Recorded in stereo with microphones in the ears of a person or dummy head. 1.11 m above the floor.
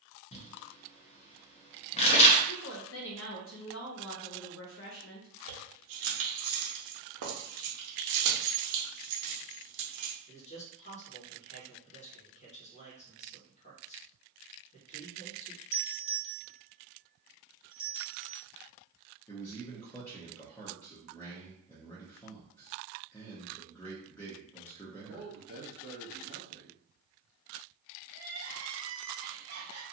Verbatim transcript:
People are thinning out, and we all want a little refreshment. It is just possible for the casual pedestrian to catch his legs in the silky carpets. But guinea pigs who... It was even clutching at the hearts of Granny and Reddy Fox, and of great big Buster Bear. Oh, but then it's better than nothing.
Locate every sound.
0.3 s crumpling: 35° left (ahead or behind), 0.5 m
2.5 s a woman speaking: 60° left (ahead or behind), 0.6 m
5.5 s keys jangling: 80° right, 0.9 m
10.3 s a man speaking: 35° left (ahead or behind), 1.0 m
15.7 s a doorbell: 5° right (ahead or behind), 1.2 m
19.3 s a man speaking: 10° left (ahead or behind), 0.6 m
25.1 s a man speaking: 55° right (ahead or behind), 0.7 m
28.1 s crying: 80° right, 1.2 m